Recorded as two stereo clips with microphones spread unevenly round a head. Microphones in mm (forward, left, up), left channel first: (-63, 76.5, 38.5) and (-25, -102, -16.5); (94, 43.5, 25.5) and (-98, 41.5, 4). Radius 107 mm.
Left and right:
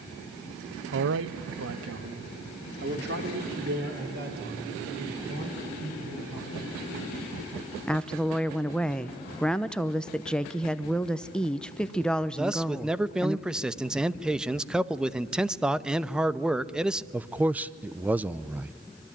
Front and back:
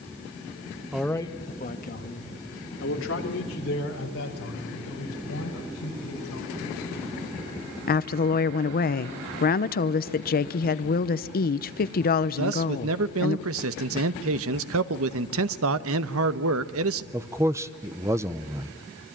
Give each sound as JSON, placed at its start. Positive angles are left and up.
{"t": 0.9, "sound": "a man speaking", "azimuth_deg": -95, "distance_m": 0.7}
{"t": 7.9, "sound": "a woman speaking", "azimuth_deg": 0, "distance_m": 0.8}
{"t": 12.4, "sound": "a man speaking", "azimuth_deg": -160, "distance_m": 0.9}
{"t": 17.1, "sound": "a man speaking", "azimuth_deg": -125, "distance_m": 0.7}